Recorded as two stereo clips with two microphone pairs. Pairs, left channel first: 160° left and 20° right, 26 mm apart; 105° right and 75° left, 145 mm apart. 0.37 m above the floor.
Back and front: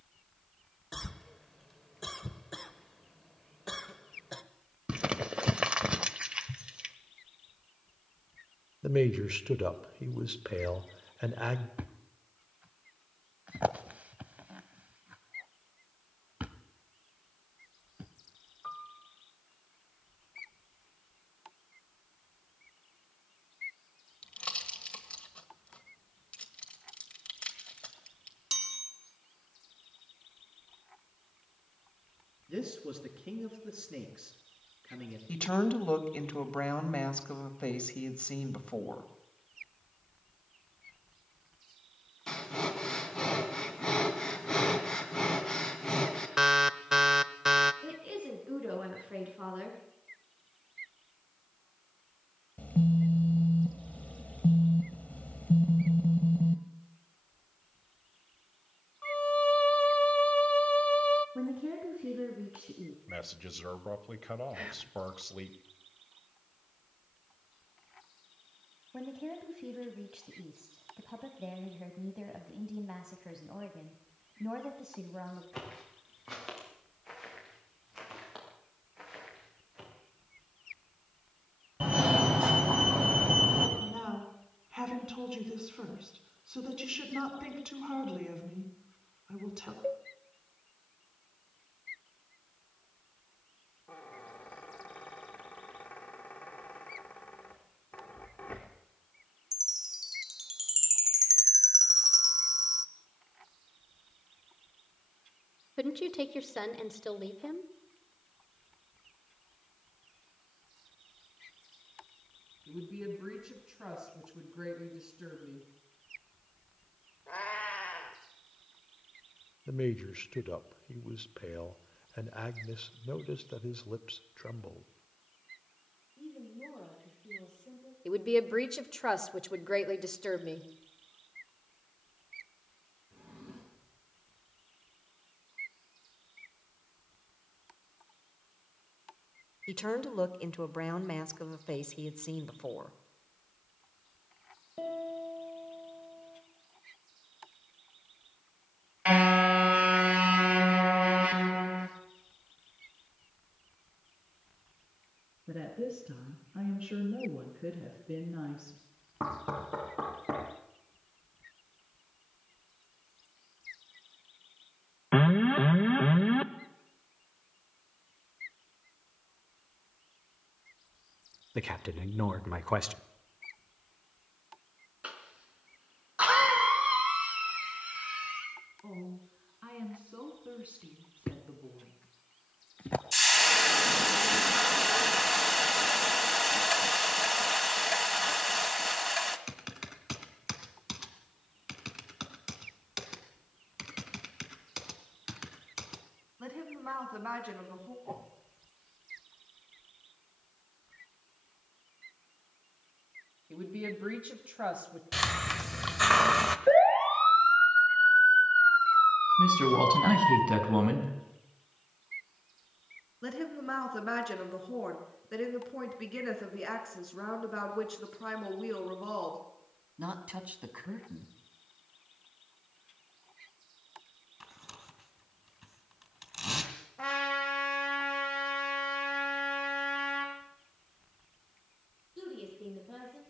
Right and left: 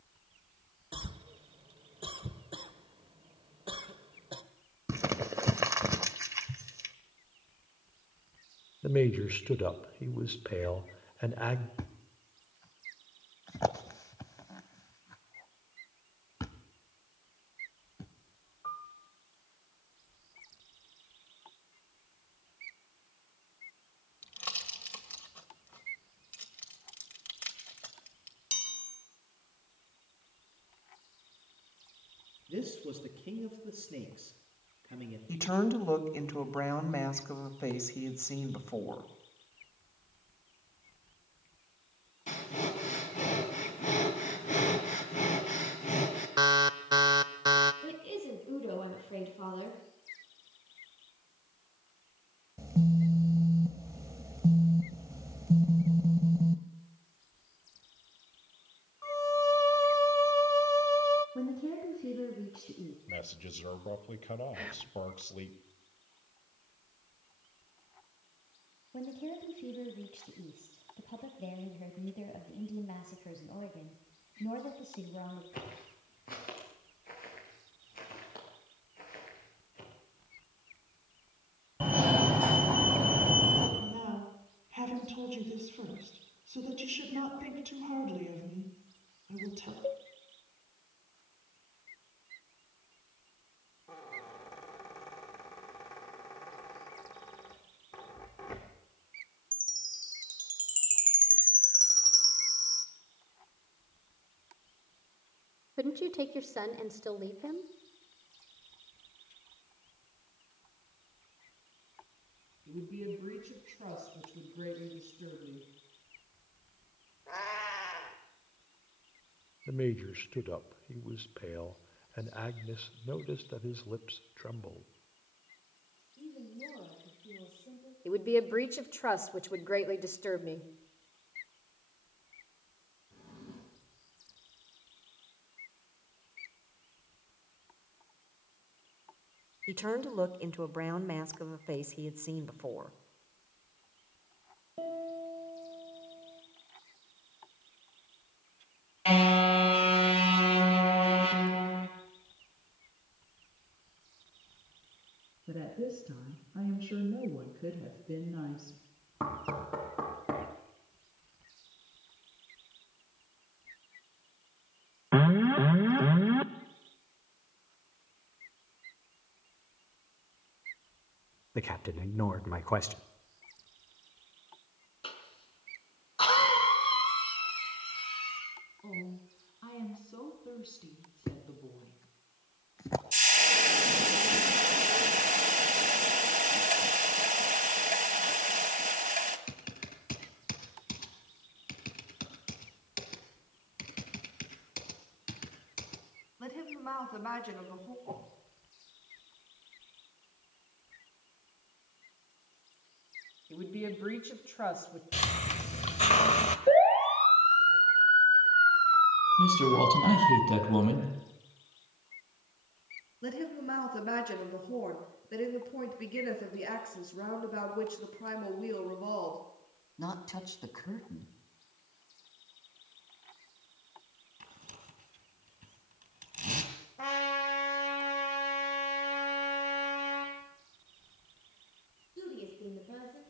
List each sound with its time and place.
0.9 s a cough: 80° left, 1.2 m
4.9 s crumpling: 15° left, 0.8 m
8.8 s a man speaking: 35° right, 1.4 m
11.8 s a thud: 35° right, 0.8 m
18.6 s a piano: 155° right, 1.5 m
24.2 s a pop: straight behind, 1.9 m
28.5 s a chime: 45° left, 3 m
32.5 s a man speaking: 30° left, 5 m
35.3 s a woman speaking: 175° right, 2.5 m
42.3 s breathing: 135° right, 3 m
46.4 s an alarm: 40° left, 0.9 m
47.8 s a woman speaking: 55° right, 6 m
52.6 s a phone buzzing: 145° left, 1.7 m
59.0 s a violin: 175° right, 0.7 m
61.4 s a woman speaking: 45° right, 4 m
63.1 s a man speaking: 105° right, 1.4 m
64.5 s whispering: straight ahead, 1.4 m
68.9 s a woman speaking: 90° right, 1.9 m
75.5 s footsteps: 115° right, 7.5 m; by 79.9 s 90° right, 8 m
81.8 s a fire alarm: straight ahead, 4.5 m
83.8 s a woman speaking: 45° left, 4 m
89.8 s a cowbell: 125° right, 1.4 m
93.9 s a squeak: 165° right, 3.5 m
99.5 s a chime: 55° left, 0.7 m
105.8 s a woman speaking: 75° left, 1.4 m
112.7 s a woman speaking: 45° left, 4.5 m
117.3 s a cat meowing: 175° right, 3 m
119.7 s a man speaking: straight behind, 0.9 m
126.2 s a woman speaking: 130° right, 8.5 m
128.1 s a woman speaking: 155° right, 1.1 m
133.1 s a drawer: 40° right, 8.5 m
139.7 s a woman speaking: 135° left, 1.2 m
144.8 s a piano: 15° left, 6 m
149.1 s a car horn: 60° right, 3.5 m
155.5 s a woman speaking: 10° left, 5 m
159.2 s knocking: 15° right, 7 m
165.1 s an alarm: 130° left, 0.7 m
171.6 s a man speaking: 55° right, 0.8 m
175.0 s a cough: 55° right, 4 m
178.8 s a woman speaking: 50° right, 4.5 m
181.3 s a thud: 175° right, 0.7 m
183.1 s frying: 65° left, 1.7 m
189.5 s typing on a keyboard: 95° right, 1.8 m
196.4 s a woman speaking: 25° right, 4 m
198.1 s a whoosh: 20° left, 5 m
203.5 s a woman speaking: 30° right, 2.5 m
205.1 s a hiss: 115° right, 1.0 m
206.7 s a siren: 140° right, 4 m; by 210.4 s 175° right, 3.5 m
209.4 s a man speaking: 60° right, 3.5 m
213.2 s a woman speaking: 110° right, 4 m
220.0 s a woman speaking: 40° right, 2.5 m
224.4 s tearing paper: 60° left, 3.5 m
227.0 s a trumpet: 140° right, 9.5 m
232.2 s a woman speaking: 100° right, 9 m